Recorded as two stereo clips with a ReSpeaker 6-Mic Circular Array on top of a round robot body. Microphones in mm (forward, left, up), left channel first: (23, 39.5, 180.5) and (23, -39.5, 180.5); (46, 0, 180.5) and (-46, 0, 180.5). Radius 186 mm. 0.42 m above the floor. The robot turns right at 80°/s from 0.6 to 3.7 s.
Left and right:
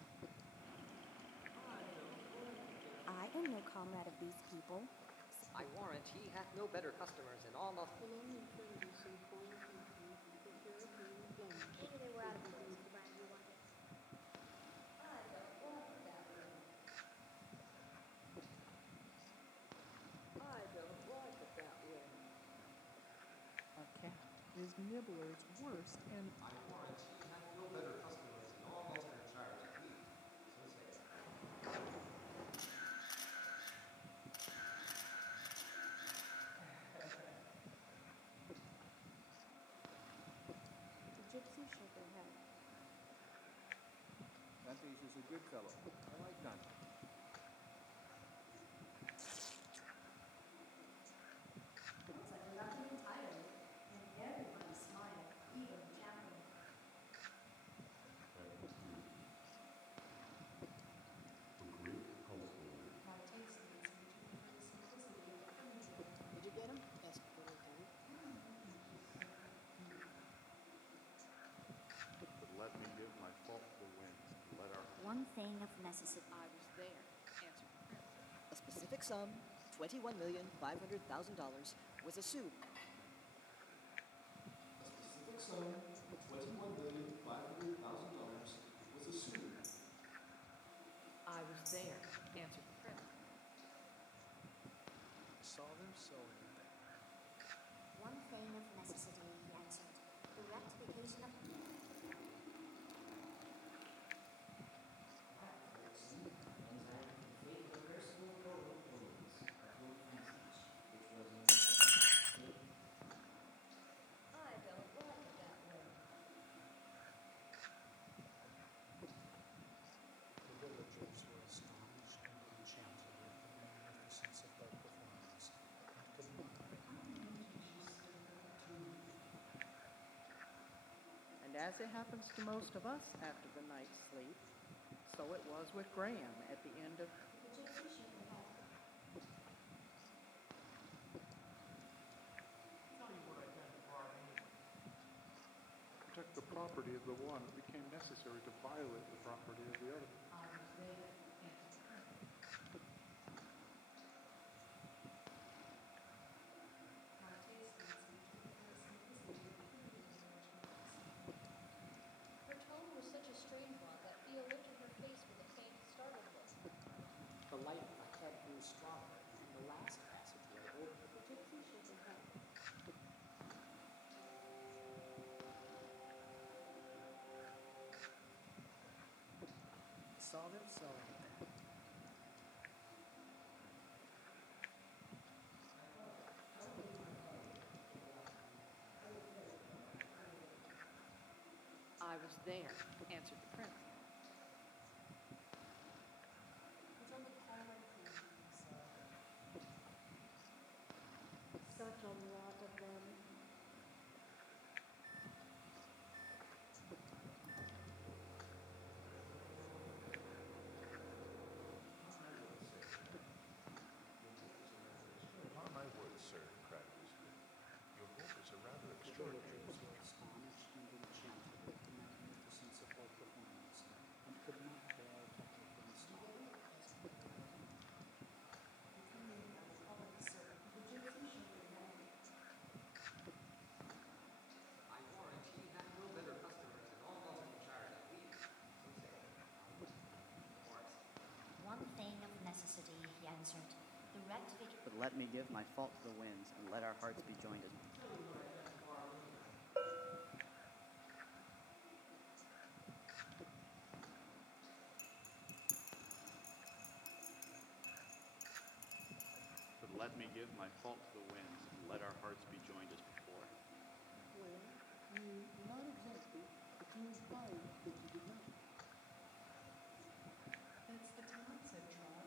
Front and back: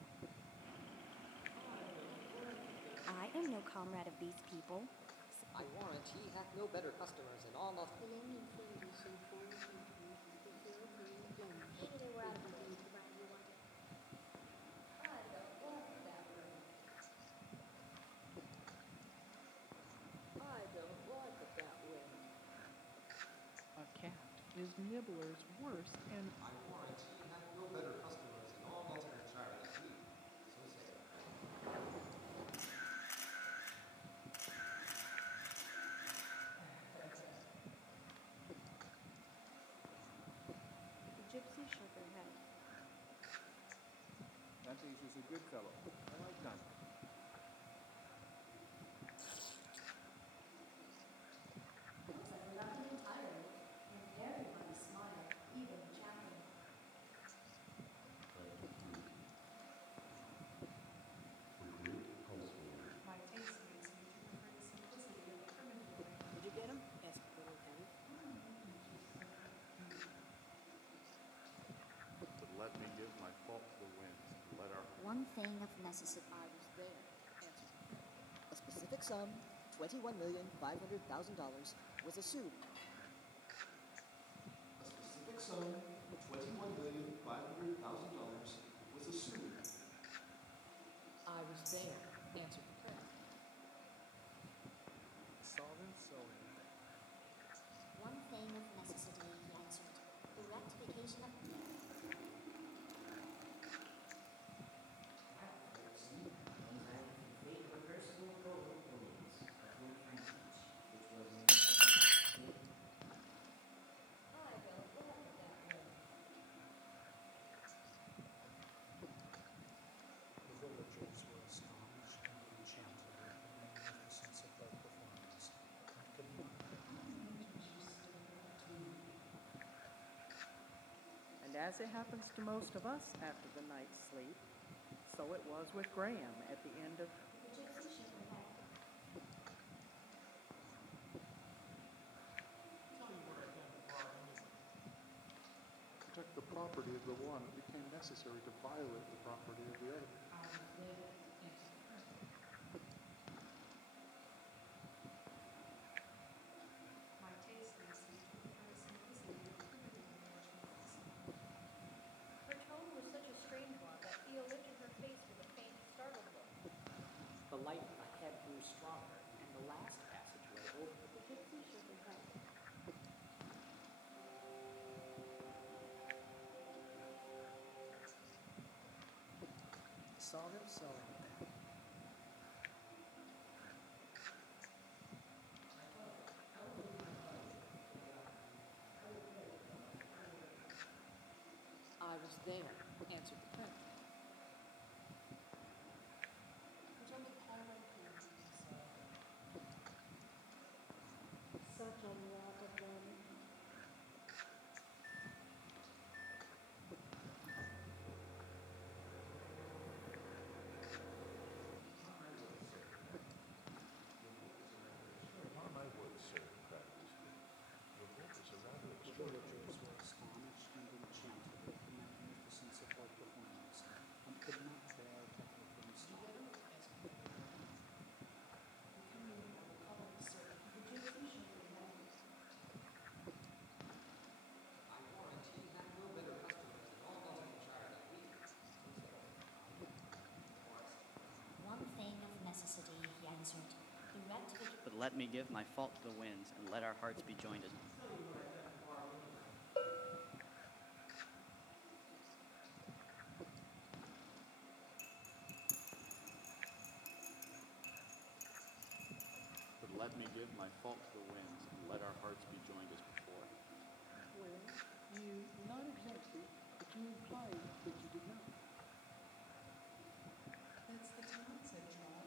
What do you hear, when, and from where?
1.6 s a woman speaking: 160° left, 5 m; by 3.0 s 85° right, 5 m
3.1 s a woman speaking: 50° left, 0.9 m; by 5.4 s 100° left, 0.9 m
5.5 s a man speaking: 15° left, 1.8 m
8.0 s a woman speaking: 20° right, 2 m
11.8 s a woman speaking: 35° right, 2.5 m
15.0 s a woman speaking: 130° left, 5 m
20.4 s a woman speaking: 135° left, 2.5 m
23.8 s a woman speaking: 115° left, 0.9 m
26.4 s a man speaking: 135° left, 5 m
31.1 s footsteps: 155° left, 8.5 m; by 32.4 s 145° left, 9 m
32.5 s a camera shutter: 60° left, 3 m
36.6 s laughter: straight ahead, 4.5 m
41.1 s a woman speaking: 75° right, 1.5 m
44.6 s a man speaking: 50° right, 1.6 m
49.2 s tearing paper: 5° left, 1.1 m
52.1 s a woman speaking: 140° left, 7 m
58.3 s a man speaking: 30° right, 4 m
63.0 s a woman speaking: 110° left, 5 m
66.3 s a man speaking: 115° left, 1.5 m
68.1 s a woman speaking: 45° left, 5 m
72.4 s a man speaking: 130° left, 2.0 m
75.0 s a woman speaking: 35° right, 1.1 m
76.3 s a woman speaking: 170° left, 1.6 m
78.5 s a man speaking: 5° left, 1.0 m
82.6 s a clink: 15° left, 3 m
84.8 s a man speaking: 80° left, 6.5 m
89.6 s hammering: 55° left, 4.5 m
91.3 s a woman speaking: 160° left, 2.5 m
95.4 s a man speaking: straight behind, 1.3 m
97.9 s a woman speaking: 35° right, 3 m
101.4 s a splash: 125° left, 4 m
105.3 s a man speaking: 105° left, 9.5 m
106.6 s a man speaking: 115° left, 9.5 m
111.5 s dishes clattering: 115° left, 0.6 m
114.3 s a woman speaking: 5° right, 3.5 m
120.5 s a man speaking: 50° right, 2.5 m
126.9 s a woman speaking: 20° right, 7.5 m
131.4 s a woman speaking: 140° left, 1.3 m
137.3 s a woman speaking: 50° left, 7.5 m
142.8 s a man speaking: 155° left, 5 m
146.1 s a man speaking: 25° left, 1.9 m
150.3 s a woman speaking: 160° left, 4.5 m
157.2 s a woman speaking: 95° left, 6 m
162.5 s a woman speaking: 70° left, 3 m
167.5 s a man speaking: 110° left, 2.5 m
171.0 s a woman speaking: 110° left, 2.5 m
174.2 s singing: 90° left, 7 m
180.1 s a man speaking: 40° right, 1.7 m
185.7 s a man speaking: 80° left, 9 m
192.0 s a woman speaking: 15° right, 1.6 m
197.0 s a woman speaking: 145° left, 3.5 m
201.6 s a woman speaking: 15° left, 2.5 m
205.0 s a microwave: 75° right, 1.8 m
211.9 s a man speaking: 60° left, 8 m
215.4 s a man speaking: 5° right, 2.5 m
219.0 s a man speaking: 150° right, 1.6 m
226.0 s a man speaking: 85° left, 4.5 m
228.9 s a woman speaking: 30° left, 4.5 m
230.6 s a woman speaking: 25° left, 9.5 m
234.9 s a man speaking: 20° right, 7 m
241.6 s a woman speaking: 15° right, 3 m
244.8 s a man speaking: 90° right, 1.0 m
247.8 s a man speaking: 55° left, 9.5 m
249.8 s a bell: 35° right, 0.8 m
255.0 s cutlery clinking: 55° left, 3 m
259.8 s a man speaking: 170° right, 1.6 m
264.3 s a man speaking: 110° right, 1.9 m
270.9 s a woman speaking: 20° right, 4 m